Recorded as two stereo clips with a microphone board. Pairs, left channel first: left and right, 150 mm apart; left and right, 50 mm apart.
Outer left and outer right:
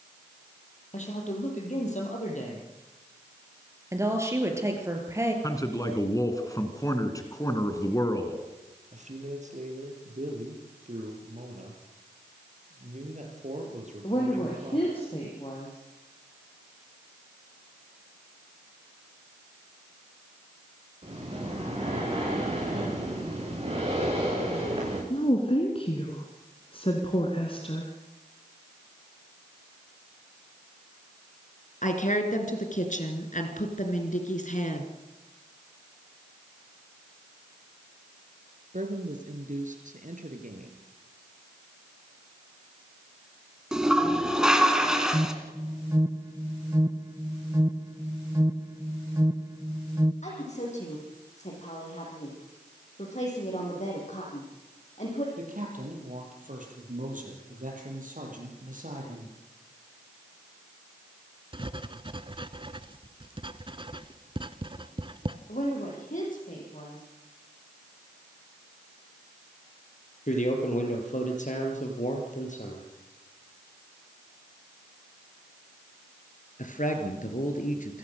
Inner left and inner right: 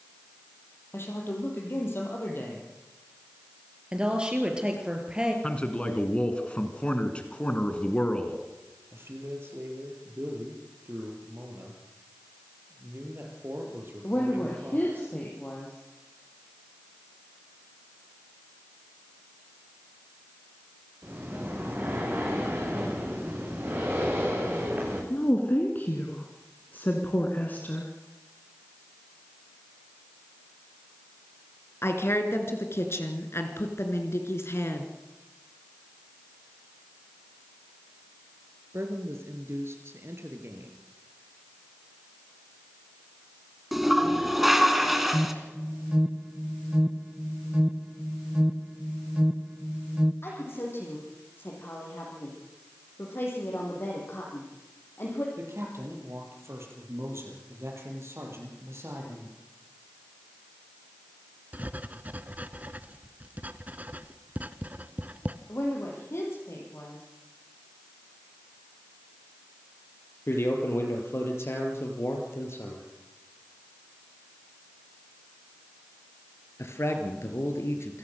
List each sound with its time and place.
0.9 s a man speaking: 55° left (ahead or behind), 5.5 m
3.9 s a woman speaking: 20° right (ahead or behind), 4.5 m
5.4 s a man speaking: 25° left (ahead or behind), 2.5 m
8.9 s a man speaking: 55° right (ahead or behind), 5.5 m
14.0 s a woman speaking: 35° left (ahead or behind), 5.5 m
21.0 s breathing: 40° right (ahead or behind), 8.5 m
25.1 s a woman speaking: 40° left (ahead or behind), 2 m
31.8 s a woman speaking: 60° left (ahead or behind), 2.5 m
38.7 s a woman speaking: 60° right (ahead or behind), 3.5 m
43.7 s a toilet flushing: 5° right (ahead or behind), 2.0 m
45.1 s an alarm: 20° right (ahead or behind), 0.8 m
50.2 s a woman speaking: 50° left (ahead or behind), 8.5 m
55.4 s a man speaking: 60° right (ahead or behind), 6.5 m
61.5 s writing: 35° right (ahead or behind), 0.8 m
65.5 s a woman speaking: 60° left (ahead or behind), 7.5 m
70.3 s a man speaking: 55° left (ahead or behind), 4.5 m
76.6 s a man speaking: 60° left (ahead or behind), 3.5 m